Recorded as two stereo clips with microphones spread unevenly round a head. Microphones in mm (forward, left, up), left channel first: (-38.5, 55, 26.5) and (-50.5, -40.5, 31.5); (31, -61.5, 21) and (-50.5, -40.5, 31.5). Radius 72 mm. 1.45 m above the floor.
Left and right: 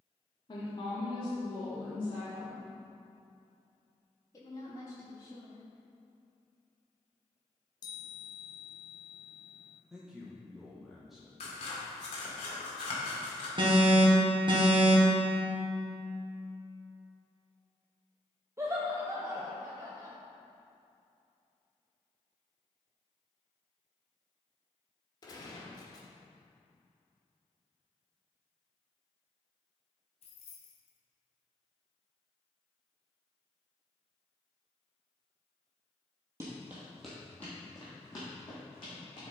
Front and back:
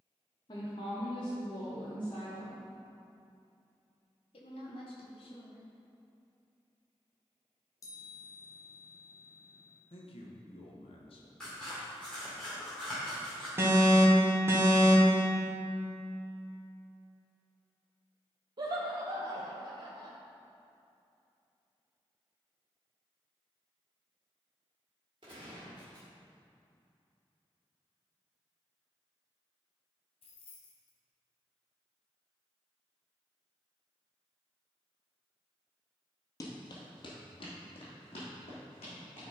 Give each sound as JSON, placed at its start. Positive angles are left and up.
{"t": 0.5, "sound": "a woman speaking", "azimuth_deg": 30, "distance_m": 1.1}
{"t": 4.3, "sound": "a woman speaking", "azimuth_deg": 15, "distance_m": 1.4}
{"t": 7.8, "sound": "a chime", "azimuth_deg": 35, "distance_m": 0.8}
{"t": 9.9, "sound": "a man speaking", "azimuth_deg": -10, "distance_m": 1.3}
{"t": 11.4, "sound": "scissors", "azimuth_deg": 75, "distance_m": 1.7}
{"t": 13.6, "sound": "an alarm", "azimuth_deg": -135, "distance_m": 1.6}
{"t": 18.6, "sound": "laughter", "azimuth_deg": -160, "distance_m": 1.0}
{"t": 25.2, "sound": "a gunshot", "azimuth_deg": 125, "distance_m": 1.6}
{"t": 30.2, "sound": "keys jangling", "azimuth_deg": 35, "distance_m": 0.8}
{"t": 36.4, "sound": "running footsteps", "azimuth_deg": -45, "distance_m": 1.8}